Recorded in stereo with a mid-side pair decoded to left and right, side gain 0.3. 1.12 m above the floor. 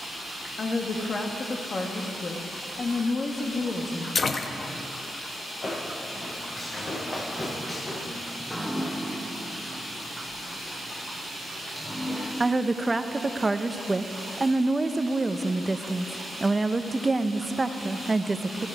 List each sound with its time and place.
0.6 s a woman speaking: 55° left, 1.9 m
4.2 s a splash: 50° left, 1.0 m
5.6 s footsteps: 50° left, 6 m
8.4 s dripping: 15° left, 2.5 m
12.4 s a woman speaking: 30° right, 0.9 m